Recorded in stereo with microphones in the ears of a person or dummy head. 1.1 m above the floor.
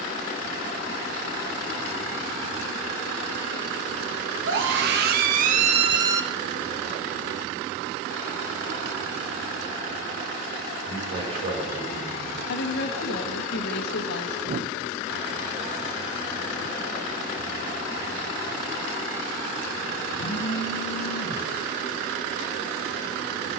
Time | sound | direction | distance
4.5 | a scream | 75° right (ahead or behind) | 2.5 m
10.8 | a man speaking | 35° right (ahead or behind) | 5 m
12.5 | a woman speaking | 60° left (ahead or behind) | 1.6 m
14.4 | a whoosh | 45° right (ahead or behind) | 0.7 m
20.1 | a phone buzzing | 75° left (ahead or behind) | 1.8 m